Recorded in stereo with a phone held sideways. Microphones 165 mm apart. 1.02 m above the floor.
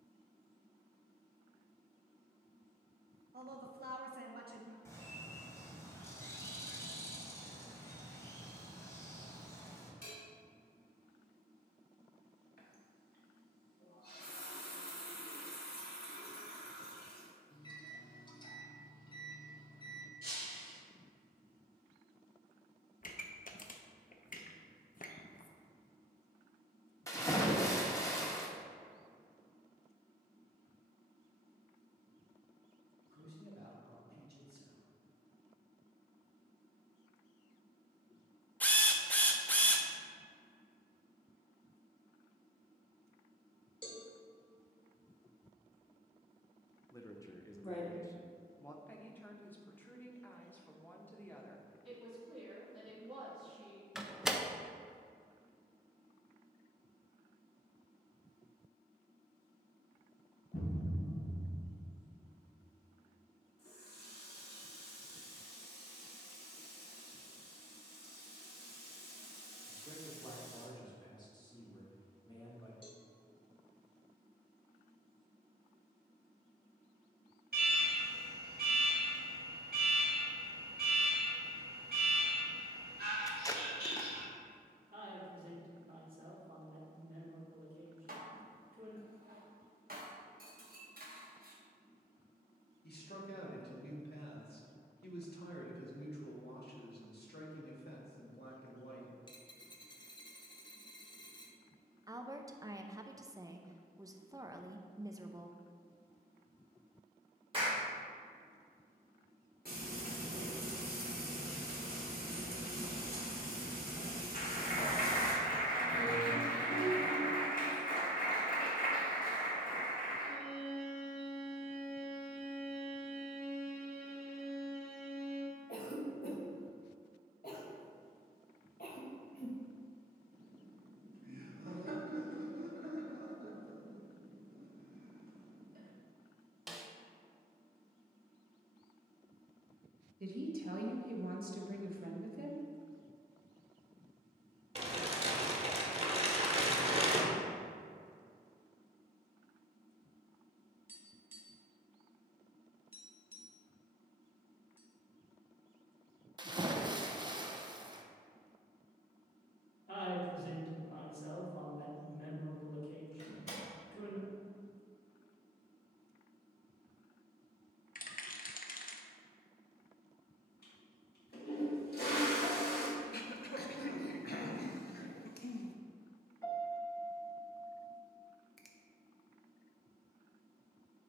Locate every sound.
3.3 s a woman speaking: 70° right (ahead or behind), 0.6 m
4.8 s a bird: 15° left (ahead or behind), 1.3 m
10.0 s a bell: 65° left (ahead or behind), 2 m
12.6 s a running tap: 70° left (ahead or behind), 1.3 m
17.5 s a microwave: 30° left (ahead or behind), 0.9 m
20.2 s breaking glass: 70° right (ahead or behind), 2.5 m
23.0 s a pop: 55° left (ahead or behind), 0.5 m
27.1 s a splash: 20° left (ahead or behind), 0.9 m
33.1 s a man speaking: 85° right, 2.5 m
38.6 s a drill: 10° left (ahead or behind), 0.5 m
43.8 s a cowbell: 30° left (ahead or behind), 1.2 m
45.4 s writing: 40° left (ahead or behind), 1.1 m
46.9 s a man speaking: 20° left (ahead or behind), 0.5 m
48.9 s a woman speaking: 10° left (ahead or behind), 0.9 m
51.8 s a woman speaking: 35° right (ahead or behind), 1.6 m
54.0 s a door slam: 5° right (ahead or behind), 0.5 m
60.5 s a thud: 65° left (ahead or behind), 1.6 m
63.6 s a running tap: 85° left, 1.4 m
69.7 s a man speaking: 25° left (ahead or behind), 1.5 m
72.8 s a cowbell: 30° left (ahead or behind), 1.1 m
77.5 s an alarm: 80° right, 2.5 m
83.3 s tape being pulled: 20° left (ahead or behind), 0.5 m
84.9 s a woman speaking: 60° right (ahead or behind), 2.5 m
88.1 s dishes clattering: 65° right (ahead or behind), 1.0 m
92.8 s a man speaking: 80° left, 1.5 m
99.3 s a dropped coin: 25° left (ahead or behind), 0.6 m
102.1 s a woman speaking: 20° right (ahead or behind), 0.5 m
107.5 s a clap: 35° right (ahead or behind), 2.5 m
109.7 s frying: 65° right (ahead or behind), 2.5 m
114.3 s a clap: 60° left (ahead or behind), 1.3 m
120.2 s a violin: 80° right, 1.2 m
125.7 s a cough: 65° left (ahead or behind), 1.7 m
130.3 s laughter: 65° right (ahead or behind), 1.1 m
136.7 s a snare drum: centre (ahead or behind), 0.8 m
140.2 s a woman speaking: 65° right (ahead or behind), 1.0 m
144.8 s crumpling: 40° right (ahead or behind), 1.0 m
150.9 s tapping: 10° right (ahead or behind), 0.9 m
156.4 s a splash: 25° right (ahead or behind), 0.5 m
159.9 s a woman speaking: 70° left (ahead or behind), 2.5 m
163.2 s a door slam: 40° left (ahead or behind), 1.7 m
167.9 s a rattle: 60° left (ahead or behind), 0.6 m
170.6 s a toilet flushing: 75° left (ahead or behind), 1.8 m
173.0 s throat clearing: 75° left (ahead or behind), 0.6 m
176.4 s a piano: 20° left (ahead or behind), 0.7 m
178.6 s a finger snap: centre (ahead or behind), 0.7 m